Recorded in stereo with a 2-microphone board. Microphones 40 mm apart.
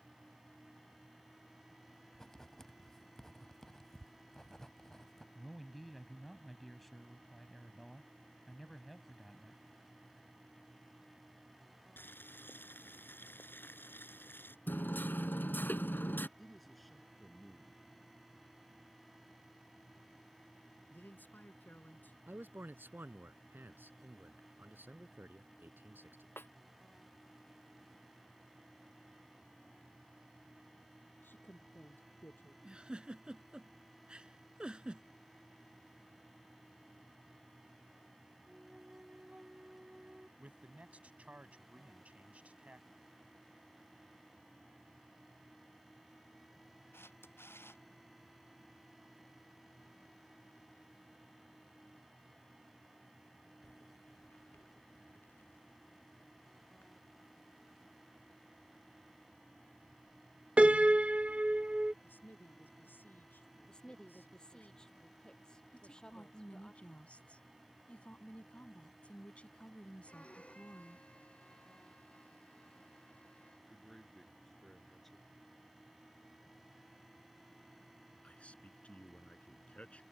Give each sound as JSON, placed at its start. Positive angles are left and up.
{"t": 2.1, "sound": "writing", "side_deg": 15}
{"t": 5.3, "sound": "a man speaking", "side_deg": 0}
{"t": 12.0, "sound": "boiling", "side_deg": 65}
{"t": 14.7, "sound": "hammering", "side_deg": 55}
{"t": 16.4, "sound": "a man speaking", "side_deg": 0}
{"t": 20.9, "sound": "a man speaking", "side_deg": 55}
{"t": 22.3, "sound": "a man speaking", "side_deg": -60}
{"t": 26.4, "sound": "a snare drum", "side_deg": 65}
{"t": 31.2, "sound": "a woman speaking", "side_deg": 55}
{"t": 32.6, "sound": "a giggle", "side_deg": -25}
{"t": 38.5, "sound": "a flute", "side_deg": -25}
{"t": 40.4, "sound": "a man speaking", "side_deg": -35}
{"t": 46.9, "sound": "a camera shutter", "side_deg": 75}
{"t": 53.6, "sound": "footsteps", "side_deg": 70}
{"t": 60.6, "sound": "a piano", "side_deg": -30}
{"t": 62.0, "sound": "a woman speaking", "side_deg": 55}
{"t": 63.7, "sound": "a woman speaking", "side_deg": 20}
{"t": 65.7, "sound": "a woman speaking", "side_deg": 30}
{"t": 70.0, "sound": "a violin", "side_deg": 30}
{"t": 73.7, "sound": "a man speaking", "side_deg": 5}
{"t": 78.2, "sound": "a man speaking", "side_deg": 35}